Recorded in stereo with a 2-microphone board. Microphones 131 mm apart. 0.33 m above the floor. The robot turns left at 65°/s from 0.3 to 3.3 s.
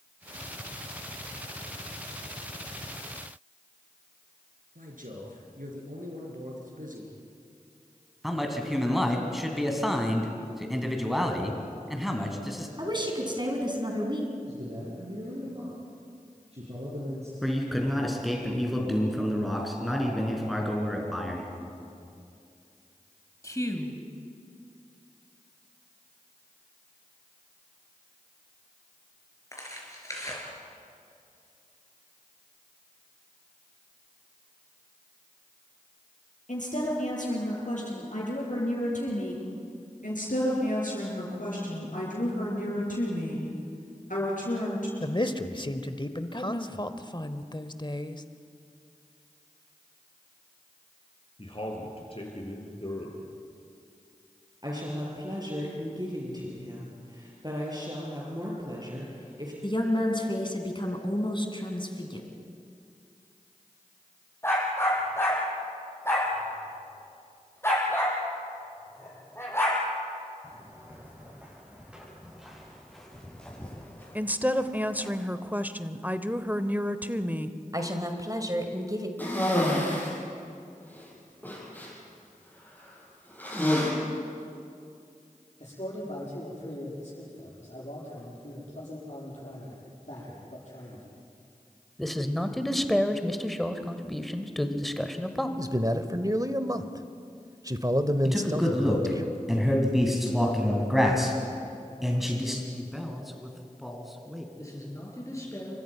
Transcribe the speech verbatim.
By Jove, you're the only one aboard that's busy. How much of human life should be assigned to individuality, and how much to society? I wish you could stay with us another week. For you could not escape an evil doom from the rocks, not even if Argo were of iron. Two. Instead of answering her question, I drew her nearer to me. Instead of answering her question, I drew her nearer to me. I returned. The mystery seemed to deepen constantly. I'd no fault to find with those days. Be hardened to take it in thoroughly. I shall have pleasure in giving to him, but I shall have more pleasure if... The young man's face had become almost transfigured. Instead of answering her question, I drew her nearer to me. I shall have pleasure in giving. Escorted by two or three of his scriptors, I walked on through the pleasant long twilight, battered but triumphant. This is not to disparage Mister Shaw's contributions to the discussion of politics. He's been at it for nearly a month. She followed the men. She took a good look and heard the beasts walking on the grass, and she distinguished bells with false weight. This is not to disparage.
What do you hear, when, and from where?
4.8 s a man speaking: 75° right (ahead or behind), 5.5 m
8.2 s a man speaking: centre (ahead or behind), 3 m
12.8 s a woman speaking: 35° right (ahead or behind), 3.5 m
14.4 s a man speaking: 50° right (ahead or behind), 5.5 m
17.4 s a man speaking: centre (ahead or behind), 4.5 m
23.4 s a woman speaking: 20° left (ahead or behind), 1.9 m
29.5 s tearing paper: 25° left (ahead or behind), 4.5 m
36.5 s a woman speaking: 65° left (ahead or behind), 7 m
40.0 s a woman speaking: 70° left (ahead or behind), 7 m
45.0 s a man speaking: 35° left (ahead or behind), 1.0 m
46.3 s a woman speaking: 30° left (ahead or behind), 0.9 m
51.4 s a man speaking: 40° left (ahead or behind), 5 m
54.6 s a woman speaking: 30° right (ahead or behind), 5.5 m
59.6 s a woman speaking: 35° left (ahead or behind), 3 m
64.4 s a dog barking: 15° left (ahead or behind), 5 m
70.4 s footsteps: 20° right (ahead or behind), 9 m; by 75.2 s 25° left (ahead or behind), 8.5 m
74.2 s a woman speaking: 15° right (ahead or behind), 0.8 m
77.7 s a woman speaking: 25° right (ahead or behind), 1.8 m
79.2 s a cough: 15° left (ahead or behind), 10 m
85.6 s a man speaking: 55° left (ahead or behind), 8.5 m
92.0 s a man speaking: centre (ahead or behind), 1.4 m
95.6 s a man speaking: 25° right (ahead or behind), 1.1 m
98.2 s a man speaking: centre (ahead or behind), 3 m
102.7 s a man speaking: centre (ahead or behind), 3 m
104.6 s a man speaking: 20° left (ahead or behind), 5.5 m